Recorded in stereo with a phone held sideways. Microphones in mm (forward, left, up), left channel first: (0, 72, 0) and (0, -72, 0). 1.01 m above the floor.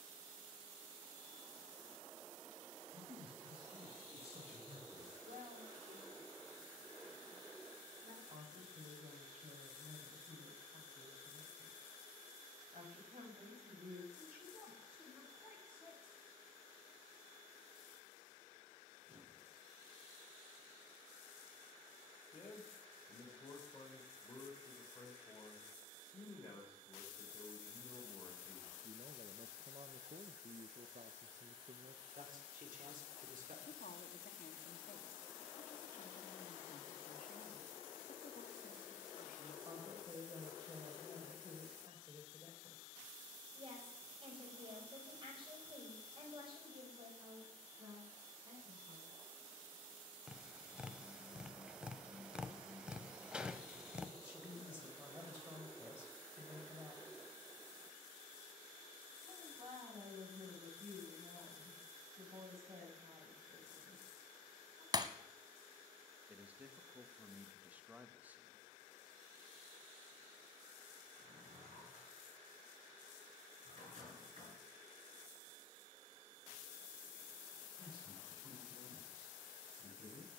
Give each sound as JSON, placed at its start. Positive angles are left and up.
{"t": 2.9, "sound": "a man speaking", "side_deg": -40, "distance_m": 8.5}
{"t": 5.2, "sound": "a woman speaking", "side_deg": -70, "distance_m": 2.5}
{"t": 8.3, "sound": "a woman speaking", "side_deg": -50, "distance_m": 5.0}
{"t": 14.2, "sound": "a woman speaking", "side_deg": 5, "distance_m": 6.5}
{"t": 19.1, "sound": "a camera shutter", "side_deg": -50, "distance_m": 8.5}
{"t": 22.3, "sound": "a man speaking", "side_deg": 25, "distance_m": 5.0}
{"t": 28.8, "sound": "a man speaking", "side_deg": -55, "distance_m": 0.6}
{"t": 32.1, "sound": "a man speaking", "side_deg": -70, "distance_m": 3.5}
{"t": 33.7, "sound": "a woman speaking", "side_deg": 75, "distance_m": 1.5}
{"t": 39.6, "sound": "a woman speaking", "side_deg": -35, "distance_m": 3.0}
{"t": 43.5, "sound": "a woman speaking", "side_deg": -40, "distance_m": 5.5}
{"t": 47.2, "sound": "a woman speaking", "side_deg": -30, "distance_m": 9.5}
{"t": 50.3, "sound": "tapping", "side_deg": -5, "distance_m": 0.8}
{"t": 54.2, "sound": "a woman speaking", "side_deg": -15, "distance_m": 4.5}
{"t": 59.2, "sound": "a woman speaking", "side_deg": -45, "distance_m": 7.5}
{"t": 64.9, "sound": "breaking glass", "side_deg": -30, "distance_m": 1.0}
{"t": 66.3, "sound": "a man speaking", "side_deg": -10, "distance_m": 1.3}
{"t": 71.2, "sound": "a drawer", "side_deg": -50, "distance_m": 9.0}
{"t": 77.8, "sound": "a man speaking", "side_deg": -30, "distance_m": 8.5}